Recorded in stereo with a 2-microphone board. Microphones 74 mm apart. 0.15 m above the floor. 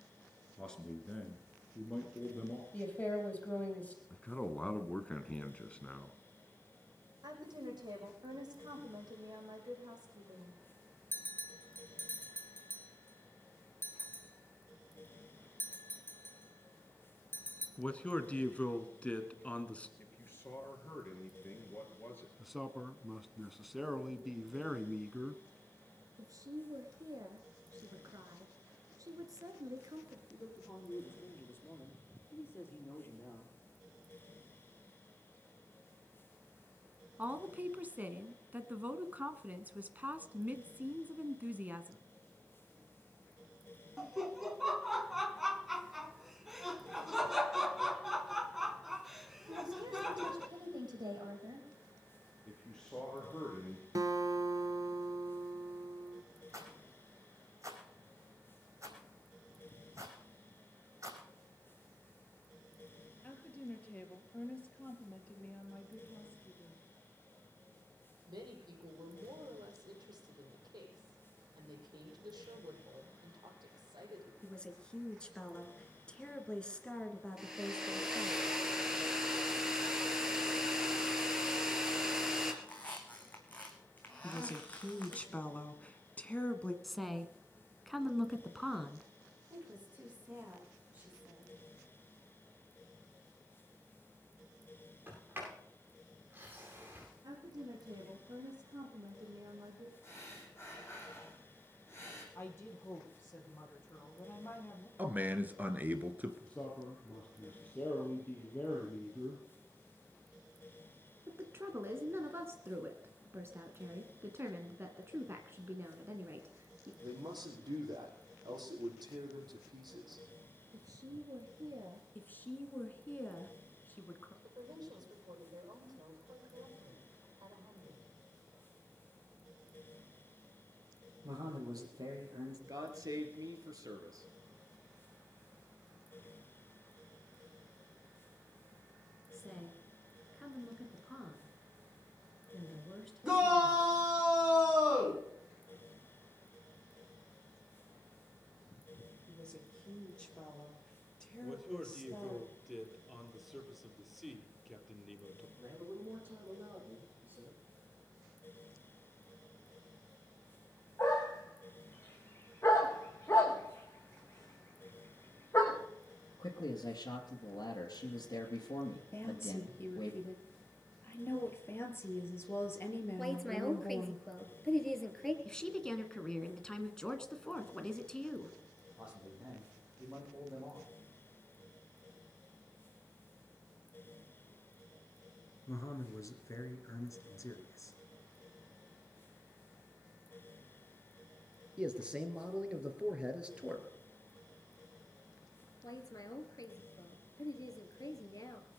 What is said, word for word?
possibly then. We might hold them off. The affair was growing this. I've got a lot of work on hand just now. At the dinner table, Ernest complimented me on my good housekeeping. What your Deauville did on the... If you saw or heard anything, what was it? The supper must necessarily be very meager. If she were here, she would cry. She would certainly comfort you. He looked upon you as a dangerous woman. He says he knows you now. All the papers say that the vote of confidence was passed amid scenes of enthusiasm. Anything today, Arthur? If you saw or heard anything. At the dinner table, Ernest complimented me on my good housekeeping. Many people were more or less interested in the case, and they came to the Sherwood home and talked excitedly. He was a huge fellow, terribly scarred about the face of his face. He was a huge fellow, terribly... Say, come and look at the pond. It was too sad, she said. At the dinner table, Ernest complimented me on my good... I did hope, said Mother Turtle, that I might have... A man is unable to... Supper must necessarily be very meager. But the trouble is, none of us threw it, burst out Jerry, determined that the true fact should be known at any rate. They mustn't do that, else it would tear them to pieces. If she were here... If she were here, she would cry. The provincials reported their own tales quite correctly, at a hundred. Muhammad was very earnest. God saved me for service. Say, come and look at the pond. And the worst... Goal! He was a huge fellow. What your Deauville did on the surface of the sea, Captain Nemo took. I have a little more time allowed me, he said. Quickly as I shot to the ladder, she was there before me. Fancy, he repeated. I know what fancy is as well as any man. Why, it's my own crazy quote, but it isn't crazy. If she began her career in the time of George the Fourth, what is it to you? Possibly then. We might hold them off. Muhammad was very earnest and serious. He has the same modeling of the forehead as Torp. Why, it's my own crazy quote, but it isn't crazy now.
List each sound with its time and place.
0.6 s a man speaking: 10° left (ahead or behind), 1.9 m
2.7 s a woman speaking: 20° left (ahead or behind), 4 m
4.1 s a man speaking: 15° left (ahead or behind), 1.0 m
7.2 s a woman speaking: 75° right (ahead or behind), 6 m
11.1 s a bell: 30° left (ahead or behind), 1.8 m
17.8 s a man speaking: 20° left (ahead or behind), 1.3 m
20.0 s a man speaking: 30° left (ahead or behind), 3 m
22.4 s a man speaking: centre (ahead or behind), 1.1 m
26.2 s a woman speaking: 55° right (ahead or behind), 2 m
30.3 s a man speaking: 30° left (ahead or behind), 3.5 m
37.2 s a woman speaking: 25° right (ahead or behind), 1.1 m
44.0 s laughter: 5° right (ahead or behind), 1.2 m
49.5 s a woman speaking: 80° right, 5.5 m
52.5 s a man speaking: 10° left (ahead or behind), 3 m
54.0 s a guitar: 55° right (ahead or behind), 0.8 m
56.5 s a rattle: 45° right (ahead or behind), 4 m
63.2 s a woman speaking: 20° left (ahead or behind), 3.5 m
68.3 s a woman speaking: 75° right (ahead or behind), 5.5 m
74.4 s a woman speaking: 15° left (ahead or behind), 2.5 m
77.4 s a hair dryer: 5° right (ahead or behind), 3 m
82.6 s a squeak: 20° left (ahead or behind), 3 m
84.2 s a woman speaking: 20° left (ahead or behind), 1.4 m
86.8 s a woman speaking: centre (ahead or behind), 1.3 m
89.5 s a woman speaking: 20° right (ahead or behind), 10 m
95.1 s a sliding door: 25° right (ahead or behind), 9 m
97.2 s a woman speaking: 60° right (ahead or behind), 3.5 m
100.0 s breathing: 35° left (ahead or behind), 5 m
102.3 s a woman speaking: 30° left (ahead or behind), 3.5 m
105.0 s a man speaking: 25° right (ahead or behind), 1.7 m
106.4 s a man speaking: 20° left (ahead or behind), 4 m
111.3 s a woman speaking: 35° right (ahead or behind), 1.4 m
117.0 s a man speaking: 75° right (ahead or behind), 5.5 m
120.7 s a woman speaking: 55° right (ahead or behind), 2 m
122.2 s a woman speaking: 25° left (ahead or behind), 2.0 m
124.4 s a woman speaking: 70° right (ahead or behind), 6.5 m
131.2 s a man speaking: 60° right (ahead or behind), 5.5 m
132.7 s a man speaking: 55° right (ahead or behind), 3 m
139.3 s a woman speaking: 5° left (ahead or behind), 2 m
143.2 s a shout: 10° right (ahead or behind), 8.5 m
149.3 s a woman speaking: 15° left (ahead or behind), 4 m
151.4 s a man speaking: centre (ahead or behind), 3 m
155.6 s a man speaking: 25° right (ahead or behind), 8.5 m
161.0 s a dog barking: 35° left (ahead or behind), 4 m
166.4 s a man speaking: 65° left (ahead or behind), 2.5 m
169.1 s a woman speaking: 35° left (ahead or behind), 3 m
173.2 s a woman speaking: 5° left (ahead or behind), 2.5 m
175.4 s a woman speaking: 10° left (ahead or behind), 1.5 m
179.0 s a man speaking: 15° right (ahead or behind), 8 m
185.7 s a man speaking: 45° left (ahead or behind), 2 m
191.8 s a man speaking: 15° right (ahead or behind), 2.5 m
195.8 s a woman speaking: 55° left (ahead or behind), 2 m